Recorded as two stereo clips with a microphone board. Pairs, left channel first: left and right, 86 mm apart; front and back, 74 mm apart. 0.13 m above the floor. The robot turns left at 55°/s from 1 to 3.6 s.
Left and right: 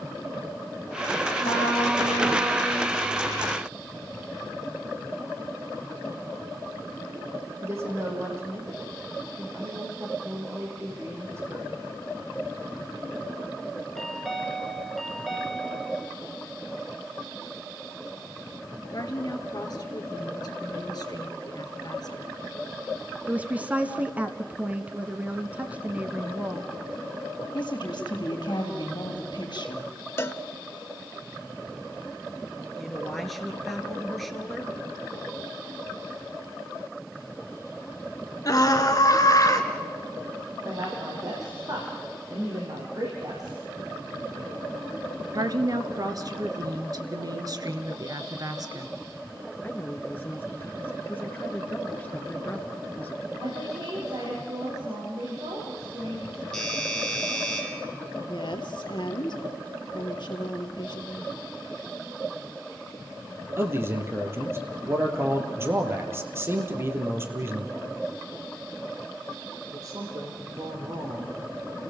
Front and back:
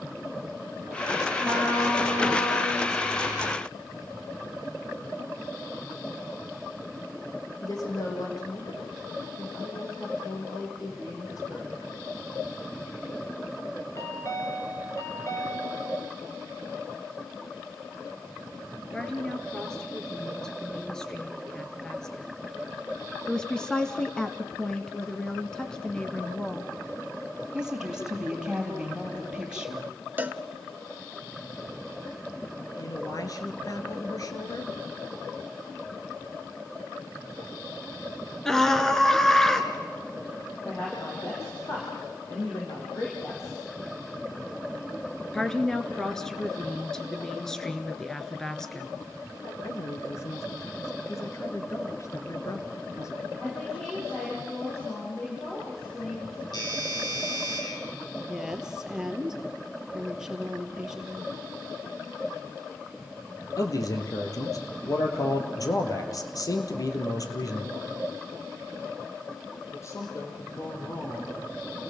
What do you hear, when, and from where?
1.4 s a trumpet: 80° left, 6 m; by 2.8 s straight ahead, 6 m
7.6 s a woman speaking: 30° right, 7 m
13.9 s a chime: 5° left, 2 m
18.9 s a woman speaking: 80° left, 2.5 m
23.3 s a woman speaking: 60° right, 1.0 m
27.5 s a woman speaking: 100° left, 3.5 m
30.2 s a cowbell: 130° left, 0.9 m
32.8 s a man speaking: straight ahead, 1.8 m
38.5 s a scream: 80° left, 1.5 m
40.6 s a woman speaking: 55° right, 5.5 m
45.3 s a woman speaking: 80° right, 1.5 m
49.6 s a woman speaking: 25° left, 1.6 m
53.4 s a woman speaking: 50° right, 8 m
56.5 s a doorbell: 10° left, 7 m
58.3 s a woman speaking: 100° left, 2.5 m
63.6 s a man speaking: 30° right, 2.5 m
69.7 s a woman speaking: 50° right, 4 m